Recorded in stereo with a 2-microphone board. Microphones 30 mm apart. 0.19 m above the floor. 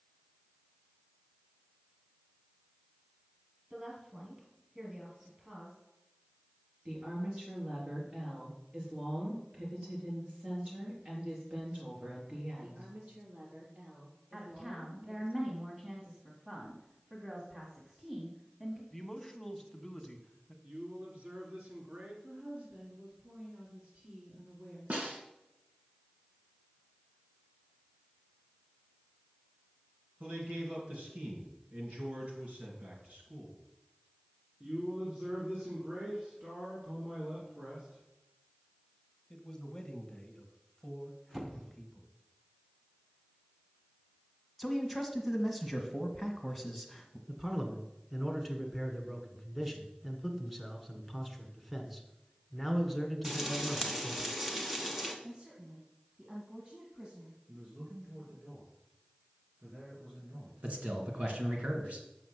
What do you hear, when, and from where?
3.7 s a woman speaking: 15° right (ahead or behind), 3.5 m
6.8 s a woman speaking: 45° right (ahead or behind), 4 m
12.6 s a woman speaking: 75° right (ahead or behind), 3.5 m
14.3 s a woman speaking: 15° right (ahead or behind), 1.7 m
18.9 s a man speaking: 5° left (ahead or behind), 1.1 m
20.6 s a man speaking: 60° right (ahead or behind), 2.5 m
22.2 s a woman speaking: 50° right (ahead or behind), 2.5 m
24.9 s a snare drum: 50° right (ahead or behind), 1.6 m
30.2 s a man speaking: 65° right (ahead or behind), 3 m
34.6 s a man speaking: 40° right (ahead or behind), 2.5 m
39.3 s a man speaking: 20° left (ahead or behind), 1.4 m
41.3 s a squeak: 15° right (ahead or behind), 0.9 m
44.6 s a man speaking: centre (ahead or behind), 1.5 m
47.3 s a man speaking: 5° right (ahead or behind), 1.6 m
53.2 s frying: 10° right (ahead or behind), 1.3 m
55.2 s a woman speaking: 35° right (ahead or behind), 1.8 m
57.5 s a man speaking: 50° right (ahead or behind), 3 m
60.6 s a man speaking: 55° right (ahead or behind), 1.9 m